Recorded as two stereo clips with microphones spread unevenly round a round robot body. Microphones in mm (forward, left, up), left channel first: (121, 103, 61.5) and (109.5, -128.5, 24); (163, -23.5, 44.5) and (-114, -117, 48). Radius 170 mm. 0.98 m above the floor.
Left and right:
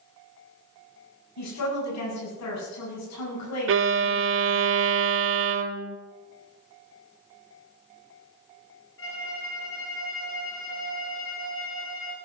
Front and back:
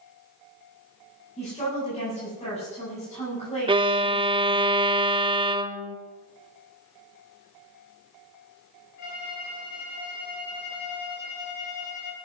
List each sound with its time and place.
1.4 s a woman speaking: 90° left, 9 m
3.7 s a violin: 95° right, 0.9 m
9.0 s a violin: 60° left, 6 m